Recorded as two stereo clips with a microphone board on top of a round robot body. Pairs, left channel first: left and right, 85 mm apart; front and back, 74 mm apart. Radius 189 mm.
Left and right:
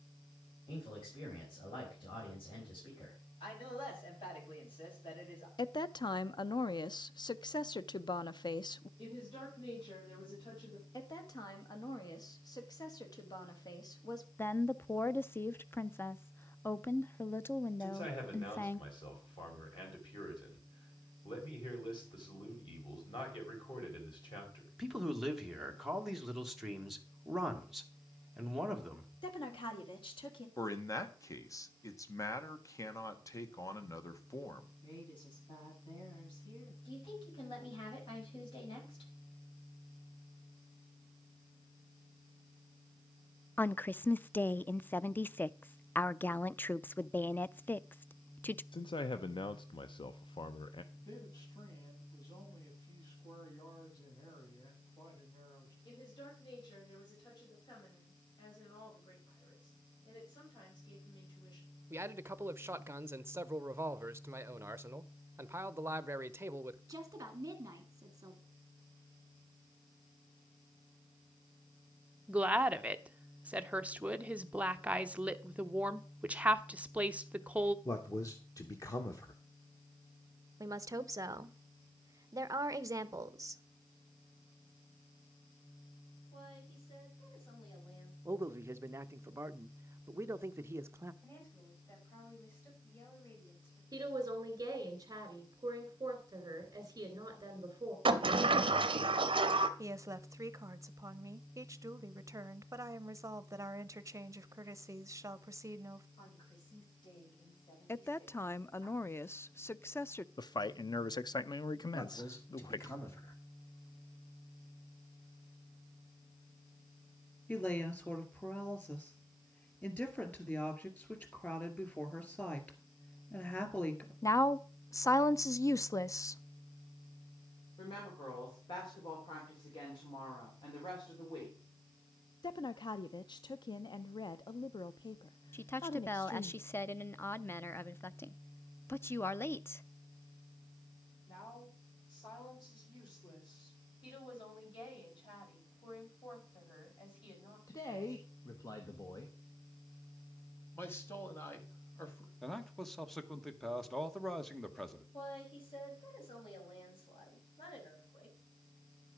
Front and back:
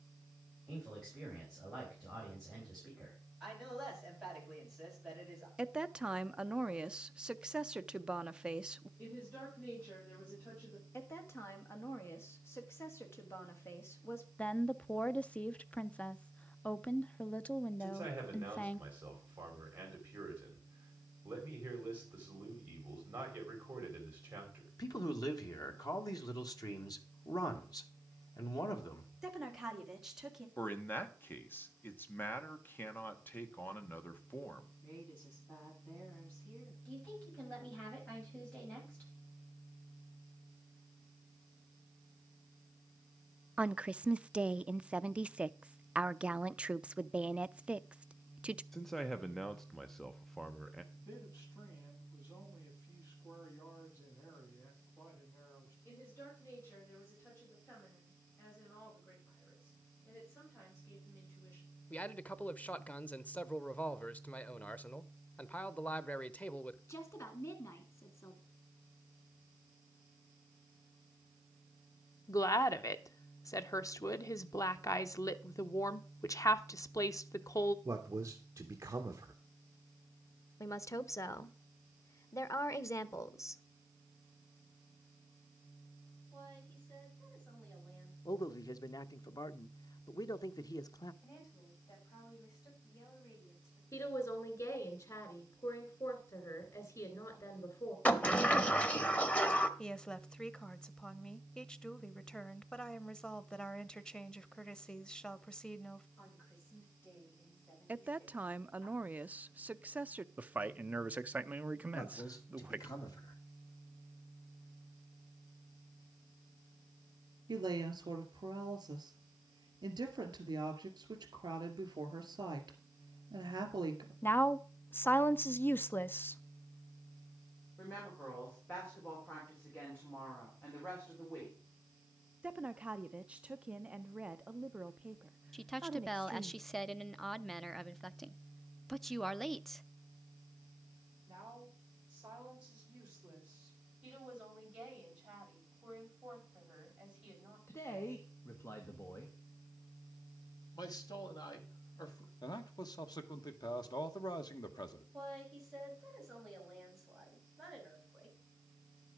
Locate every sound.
0.7 s a man speaking: 85° left, 5 m
3.4 s a man speaking: 90° left, 6.5 m
5.6 s a woman speaking: 105° left, 0.7 m
9.0 s a woman speaking: 70° left, 5.5 m
10.9 s a woman speaking: 50° left, 2 m
14.4 s a woman speaking: 55° left, 0.7 m
17.8 s a man speaking: 115° left, 4 m
24.8 s a man speaking: 5° right, 1.7 m
29.2 s a woman speaking: 95° left, 2 m
30.6 s a man speaking: 55° left, 1.4 m
34.8 s a woman speaking: 70° left, 9 m
36.9 s a woman speaking: 75° left, 7 m
43.6 s a woman speaking: 125° left, 0.5 m
48.7 s a man speaking: 85° left, 0.6 m
50.9 s a man speaking: 50° left, 8.5 m
55.9 s a woman speaking: 60° left, 5.5 m
61.9 s a man speaking: 55° right, 0.9 m
66.9 s a woman speaking: 40° right, 2.5 m
72.3 s a woman speaking: 20° right, 0.9 m
77.8 s a man speaking: 135° left, 1.2 m
80.6 s a woman speaking: 45° right, 0.8 m
86.3 s a woman speaking: 75° left, 6 m
88.2 s a man speaking: 30° right, 0.7 m
91.2 s a woman speaking: 35° left, 6.5 m
93.9 s a woman speaking: 40° right, 2.5 m
98.0 s a sliding door: 70° right, 0.6 m
99.8 s a woman speaking: 75° right, 0.9 m
106.2 s a woman speaking: 65° left, 5.5 m
107.9 s a woman speaking: 130° left, 0.6 m
110.4 s a man speaking: 115° left, 0.6 m
111.9 s a man speaking: 35° left, 2 m
117.5 s a woman speaking: 160° left, 2.5 m
124.2 s a woman speaking: 50° left, 0.6 m
127.8 s a woman speaking: 65° left, 4 m
132.4 s a woman speaking: 110° left, 0.5 m
135.5 s a woman speaking: 85° left, 0.6 m
141.3 s a woman speaking: 110° left, 4.5 m
144.0 s a woman speaking: 105° left, 6 m
147.7 s a man speaking: 50° left, 1.3 m
150.7 s a man speaking: 30° left, 2 m
152.4 s a man speaking: 5° left, 1.3 m
155.1 s a woman speaking: 90° left, 5 m